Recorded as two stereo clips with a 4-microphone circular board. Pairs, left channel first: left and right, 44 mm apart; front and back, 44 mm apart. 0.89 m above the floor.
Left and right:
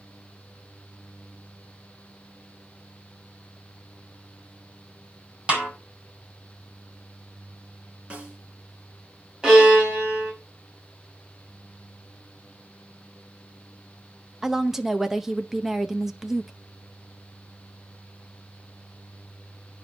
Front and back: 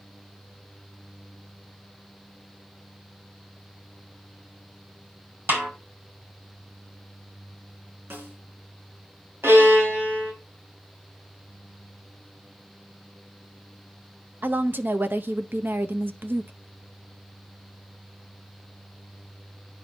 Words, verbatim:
I longed to know whether he would be married in his blue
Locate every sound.
5.5 s a snare drum: 150° right, 5 m
8.1 s a snare drum: 155° right, 3 m
9.4 s a violin: 160° right, 4 m
14.4 s a woman speaking: 170° right, 0.7 m